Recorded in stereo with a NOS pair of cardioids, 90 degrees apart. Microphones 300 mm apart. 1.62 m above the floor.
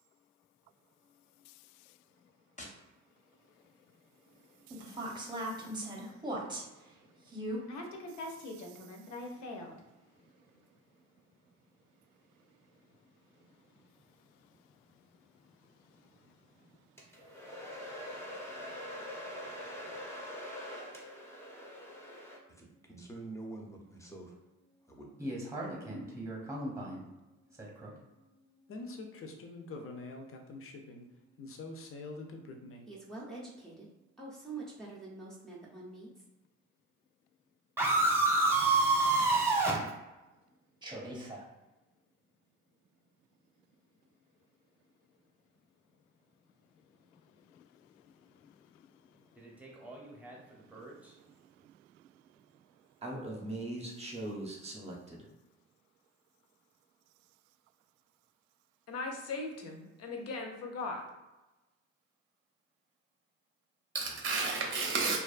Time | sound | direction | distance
2.6 | tapping | 25° left | 0.6 m
4.7 | a woman speaking | 15° right | 0.9 m
7.7 | a woman speaking | 65° left | 0.6 m
17.0 | a hair dryer | 10° left | 0.5 m
22.5 | a man speaking | 10° left | 0.5 m
25.2 | a man speaking | 10° right | 0.8 m
28.7 | a man speaking | 50° left | 0.5 m
32.9 | a woman speaking | straight ahead | 0.5 m
37.8 | a scream | 10° right | 0.9 m
40.8 | a man speaking | 15° right | 0.8 m
49.4 | a man speaking | 5° right | 0.7 m
53.0 | a man speaking | 20° right | 0.7 m
58.9 | a woman speaking | 55° left | 0.6 m
64.0 | tearing paper | 40° right | 0.6 m